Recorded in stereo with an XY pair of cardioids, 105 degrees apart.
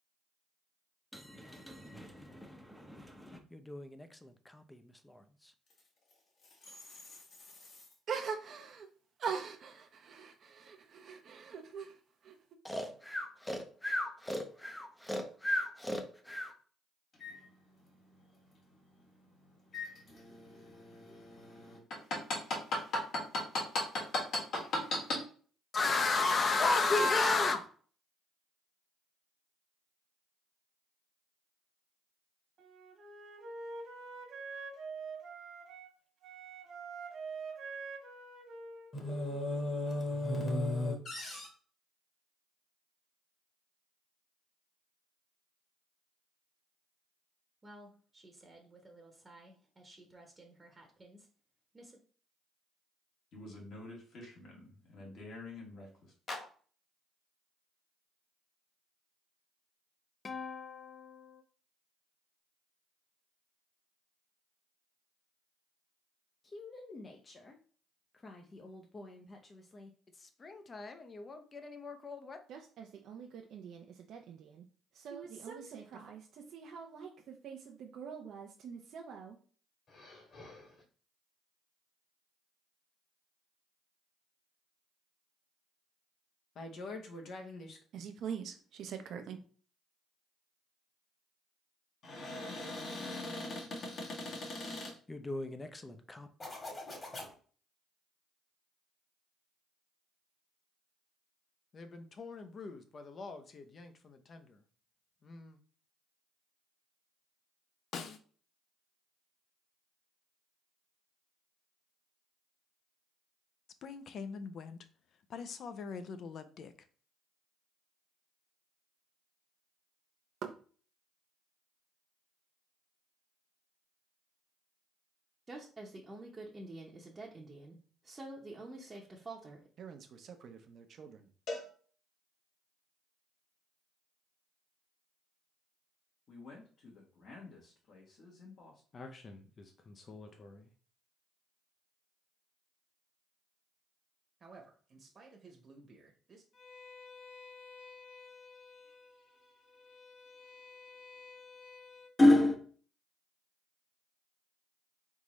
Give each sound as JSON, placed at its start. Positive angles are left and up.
{"t": 1.1, "sound": "a bell", "azimuth_deg": 0, "distance_m": 0.7}
{"t": 3.5, "sound": "a man speaking", "azimuth_deg": 10, "distance_m": 0.5}
{"t": 5.7, "sound": "a dropped coin", "azimuth_deg": 60, "distance_m": 1.5}
{"t": 8.1, "sound": "a gasp", "azimuth_deg": -50, "distance_m": 0.7}
{"t": 12.7, "sound": "snoring", "azimuth_deg": 10, "distance_m": 0.6}
{"t": 17.1, "sound": "a microwave", "azimuth_deg": 45, "distance_m": 2.0}
{"t": 21.9, "sound": "hammering", "azimuth_deg": 70, "distance_m": 1.8}
{"t": 25.7, "sound": "a scream", "azimuth_deg": 35, "distance_m": 0.7}
{"t": 32.6, "sound": "a flute", "azimuth_deg": -60, "distance_m": 1.5}
{"t": 38.9, "sound": "singing", "azimuth_deg": 30, "distance_m": 1.3}
{"t": 41.0, "sound": "a cupboard door", "azimuth_deg": 55, "distance_m": 2.0}
{"t": 47.6, "sound": "a woman speaking", "azimuth_deg": -20, "distance_m": 1.0}
{"t": 53.3, "sound": "a man speaking", "azimuth_deg": 65, "distance_m": 2.0}
{"t": 56.3, "sound": "a clap", "azimuth_deg": 45, "distance_m": 0.9}
{"t": 60.2, "sound": "a guitar", "azimuth_deg": 40, "distance_m": 0.5}
{"t": 66.4, "sound": "a woman speaking", "azimuth_deg": 30, "distance_m": 0.6}
{"t": 70.1, "sound": "a woman speaking", "azimuth_deg": 35, "distance_m": 0.7}
{"t": 72.5, "sound": "a woman speaking", "azimuth_deg": -65, "distance_m": 0.5}
{"t": 75.1, "sound": "a woman speaking", "azimuth_deg": -65, "distance_m": 0.7}
{"t": 79.9, "sound": "breathing", "azimuth_deg": 50, "distance_m": 2.0}
{"t": 86.5, "sound": "a woman speaking", "azimuth_deg": 65, "distance_m": 0.9}
{"t": 87.9, "sound": "a woman speaking", "azimuth_deg": -65, "distance_m": 0.7}
{"t": 92.0, "sound": "a cupboard door", "azimuth_deg": 55, "distance_m": 1.4}
{"t": 95.1, "sound": "a man speaking", "azimuth_deg": 20, "distance_m": 0.6}
{"t": 96.4, "sound": "a zipper", "azimuth_deg": 30, "distance_m": 1.5}
{"t": 101.7, "sound": "a man speaking", "azimuth_deg": 40, "distance_m": 0.7}
{"t": 107.9, "sound": "a snare drum", "azimuth_deg": 65, "distance_m": 0.5}
{"t": 113.7, "sound": "a woman speaking", "azimuth_deg": 60, "distance_m": 0.5}
{"t": 120.4, "sound": "knocking", "azimuth_deg": -65, "distance_m": 0.6}
{"t": 125.5, "sound": "a woman speaking", "azimuth_deg": -20, "distance_m": 0.9}
{"t": 129.8, "sound": "a man speaking", "azimuth_deg": -55, "distance_m": 0.8}
{"t": 131.5, "sound": "a cowbell", "azimuth_deg": 65, "distance_m": 1.0}
{"t": 136.3, "sound": "a man speaking", "azimuth_deg": 60, "distance_m": 1.3}
{"t": 138.9, "sound": "a man speaking", "azimuth_deg": 40, "distance_m": 0.6}
{"t": 144.4, "sound": "a man speaking", "azimuth_deg": -35, "distance_m": 1.1}
{"t": 146.5, "sound": "a violin", "azimuth_deg": 55, "distance_m": 2.0}
{"t": 152.2, "sound": "hammering", "azimuth_deg": 25, "distance_m": 0.8}